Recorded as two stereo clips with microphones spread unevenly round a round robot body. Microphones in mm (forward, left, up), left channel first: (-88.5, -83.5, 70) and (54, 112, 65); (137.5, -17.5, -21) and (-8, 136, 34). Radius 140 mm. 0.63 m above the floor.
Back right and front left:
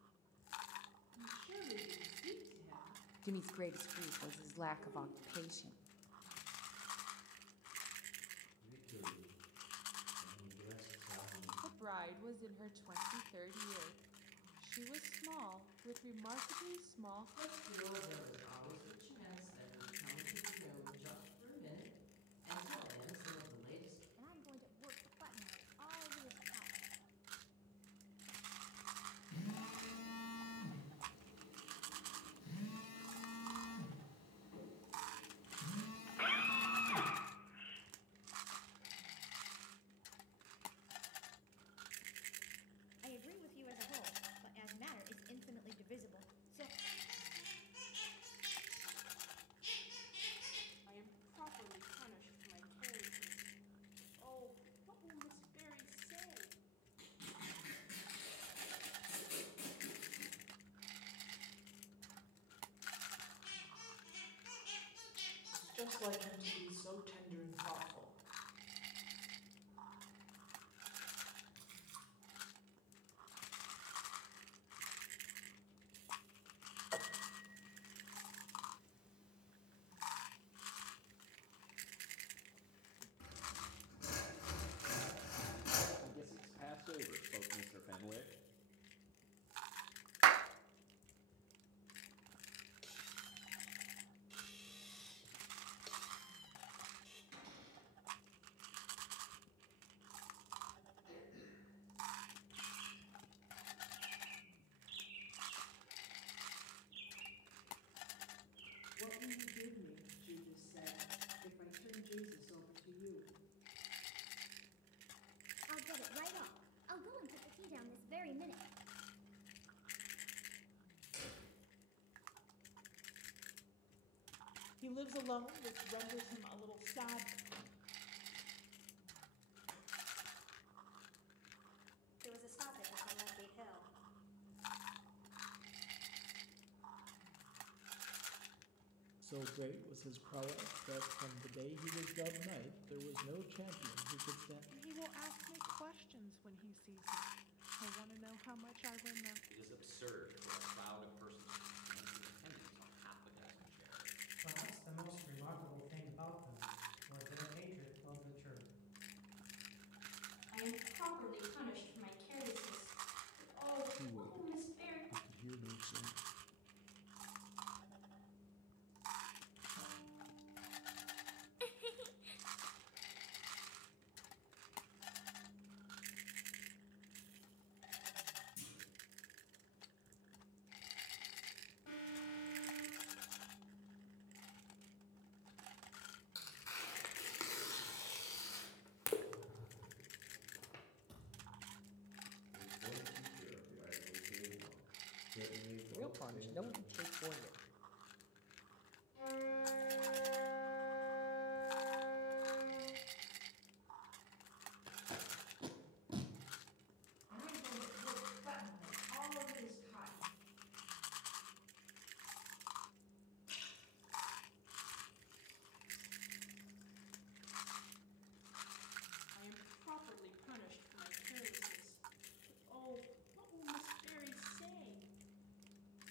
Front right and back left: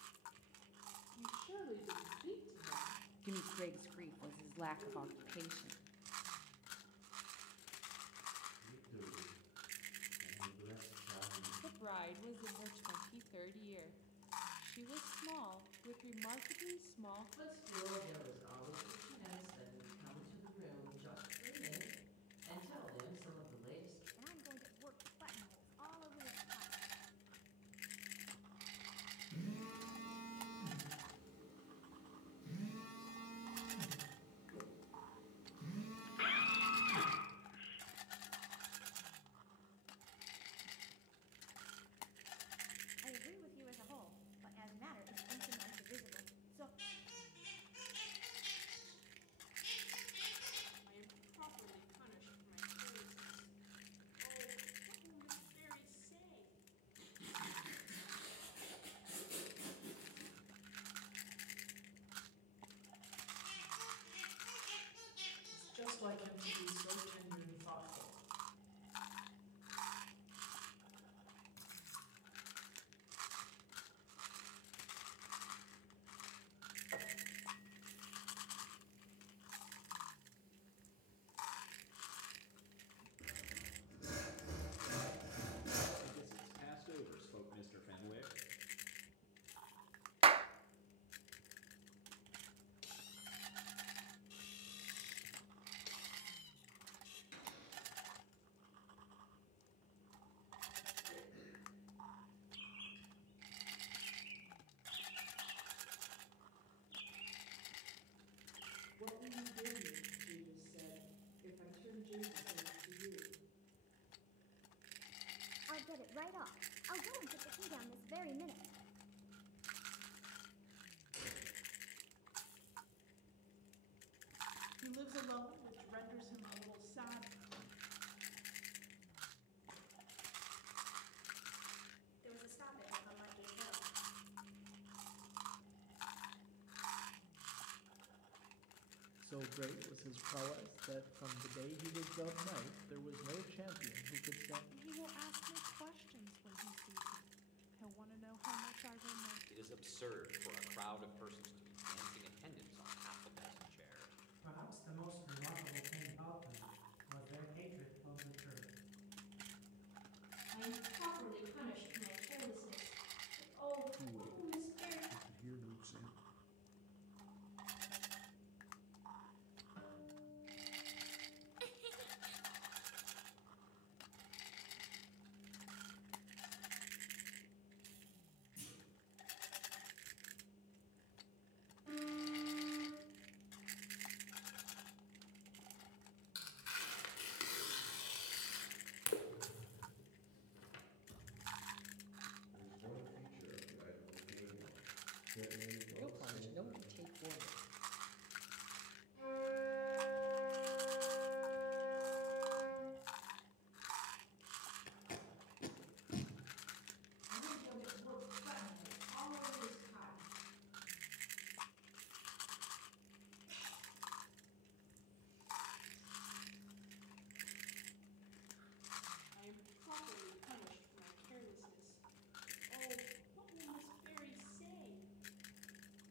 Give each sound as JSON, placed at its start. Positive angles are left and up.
{"t": 1.2, "sound": "a woman speaking", "azimuth_deg": 20, "distance_m": 1.6}
{"t": 3.2, "sound": "a woman speaking", "azimuth_deg": -65, "distance_m": 0.7}
{"t": 4.7, "sound": "a child speaking", "azimuth_deg": -95, "distance_m": 4.0}
{"t": 8.6, "sound": "a man speaking", "azimuth_deg": -85, "distance_m": 8.5}
{"t": 11.6, "sound": "a woman speaking", "azimuth_deg": -15, "distance_m": 0.7}
{"t": 17.4, "sound": "a woman speaking", "azimuth_deg": -90, "distance_m": 7.0}
{"t": 24.2, "sound": "a woman speaking", "azimuth_deg": -5, "distance_m": 0.9}
{"t": 29.3, "sound": "a phone buzzing", "azimuth_deg": -100, "distance_m": 4.0}
{"t": 36.1, "sound": "a scream", "azimuth_deg": -45, "distance_m": 1.4}
{"t": 43.0, "sound": "a woman speaking", "azimuth_deg": -125, "distance_m": 1.0}
{"t": 46.8, "sound": "a squeak", "azimuth_deg": -55, "distance_m": 7.0}
{"t": 50.9, "sound": "a woman speaking", "azimuth_deg": -45, "distance_m": 1.6}
{"t": 57.0, "sound": "tearing paper", "azimuth_deg": -100, "distance_m": 8.5}
{"t": 63.4, "sound": "a squeak", "azimuth_deg": -75, "distance_m": 8.5}
{"t": 65.5, "sound": "a woman speaking", "azimuth_deg": -40, "distance_m": 2.5}
{"t": 71.6, "sound": "a splash", "azimuth_deg": 35, "distance_m": 1.2}
{"t": 76.9, "sound": "a piano", "azimuth_deg": 130, "distance_m": 0.9}
{"t": 83.2, "sound": "sawing", "azimuth_deg": -125, "distance_m": 2.5}
{"t": 86.0, "sound": "a man speaking", "azimuth_deg": -45, "distance_m": 1.0}
{"t": 90.2, "sound": "a clap", "azimuth_deg": 60, "distance_m": 0.5}
{"t": 92.8, "sound": "a squeak", "azimuth_deg": -40, "distance_m": 0.9}
{"t": 97.3, "sound": "a cupboard door", "azimuth_deg": 0, "distance_m": 5.0}
{"t": 101.0, "sound": "throat clearing", "azimuth_deg": -65, "distance_m": 6.5}
{"t": 102.5, "sound": "a bird", "azimuth_deg": 65, "distance_m": 4.0}
{"t": 109.0, "sound": "a woman speaking", "azimuth_deg": -155, "distance_m": 1.8}
{"t": 115.7, "sound": "a woman speaking", "azimuth_deg": 45, "distance_m": 0.8}
{"t": 121.1, "sound": "a door slam", "azimuth_deg": -70, "distance_m": 4.0}
{"t": 124.8, "sound": "a woman speaking", "azimuth_deg": 175, "distance_m": 1.2}
{"t": 127.5, "sound": "a microwave", "azimuth_deg": -15, "distance_m": 0.9}
{"t": 129.7, "sound": "chopping", "azimuth_deg": -30, "distance_m": 5.5}
{"t": 132.2, "sound": "a woman speaking", "azimuth_deg": -35, "distance_m": 2.5}
{"t": 139.2, "sound": "a man speaking", "azimuth_deg": 25, "distance_m": 0.8}
{"t": 144.7, "sound": "a woman speaking", "azimuth_deg": -20, "distance_m": 0.5}
{"t": 149.5, "sound": "a man speaking", "azimuth_deg": 40, "distance_m": 2.0}
{"t": 154.4, "sound": "a man speaking", "azimuth_deg": -75, "distance_m": 4.0}
{"t": 160.5, "sound": "a woman speaking", "azimuth_deg": -110, "distance_m": 4.5}
{"t": 164.0, "sound": "a man speaking", "azimuth_deg": -125, "distance_m": 0.8}
{"t": 169.8, "sound": "a guitar", "azimuth_deg": 30, "distance_m": 4.5}
{"t": 171.6, "sound": "a giggle", "azimuth_deg": 150, "distance_m": 0.6}
{"t": 178.6, "sound": "a clunk", "azimuth_deg": -110, "distance_m": 8.0}
{"t": 181.9, "sound": "an alarm", "azimuth_deg": -135, "distance_m": 5.5}
{"t": 186.3, "sound": "tearing paper", "azimuth_deg": -50, "distance_m": 1.4}
{"t": 191.1, "sound": "a thud", "azimuth_deg": -40, "distance_m": 7.0}
{"t": 192.5, "sound": "a man speaking", "azimuth_deg": -15, "distance_m": 3.5}
{"t": 195.9, "sound": "a man speaking", "azimuth_deg": 160, "distance_m": 1.0}
{"t": 199.2, "sound": "a flute", "azimuth_deg": -95, "distance_m": 5.5}
{"t": 204.9, "sound": "tape being pulled", "azimuth_deg": -15, "distance_m": 1.2}
{"t": 207.3, "sound": "a woman speaking", "azimuth_deg": -35, "distance_m": 6.0}
{"t": 213.5, "sound": "a splash", "azimuth_deg": -150, "distance_m": 1.8}
{"t": 219.3, "sound": "a woman speaking", "azimuth_deg": -100, "distance_m": 1.7}